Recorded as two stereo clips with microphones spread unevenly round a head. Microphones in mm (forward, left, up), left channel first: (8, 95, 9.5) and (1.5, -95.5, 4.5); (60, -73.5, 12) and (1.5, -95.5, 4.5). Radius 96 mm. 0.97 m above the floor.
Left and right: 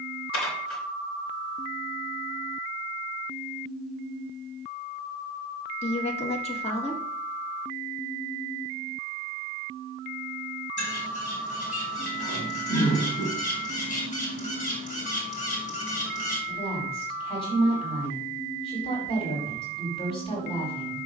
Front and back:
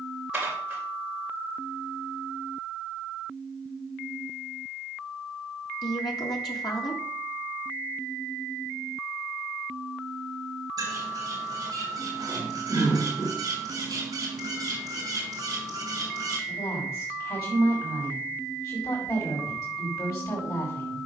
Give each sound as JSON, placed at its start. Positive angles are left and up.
{"t": 0.3, "sound": "dishes clattering", "azimuth_deg": 115, "distance_m": 2.5}
{"t": 5.8, "sound": "a woman speaking", "azimuth_deg": 30, "distance_m": 1.5}
{"t": 10.8, "sound": "a bird", "azimuth_deg": 145, "distance_m": 4.5}
{"t": 16.5, "sound": "a woman speaking", "azimuth_deg": 25, "distance_m": 5.5}